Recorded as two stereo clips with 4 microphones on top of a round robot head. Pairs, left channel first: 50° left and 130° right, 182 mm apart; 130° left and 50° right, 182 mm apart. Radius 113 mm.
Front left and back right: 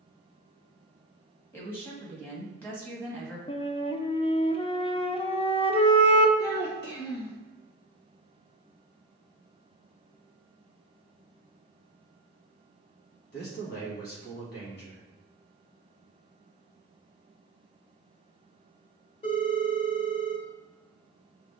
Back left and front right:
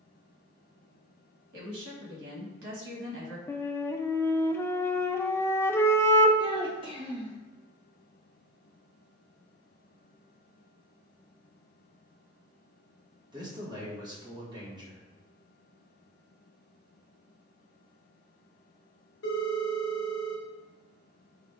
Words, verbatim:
It was Shepherd again, dustier than ever. This delay was full of danger.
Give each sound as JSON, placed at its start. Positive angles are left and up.
{"t": 1.5, "sound": "a woman speaking", "azimuth_deg": -30, "distance_m": 1.6}
{"t": 3.5, "sound": "a flute", "azimuth_deg": 65, "distance_m": 0.5}
{"t": 6.4, "sound": "a child speaking", "azimuth_deg": 15, "distance_m": 1.6}
{"t": 13.3, "sound": "a man speaking", "azimuth_deg": 20, "distance_m": 2.0}
{"t": 19.2, "sound": "a phone ringing", "azimuth_deg": 110, "distance_m": 1.2}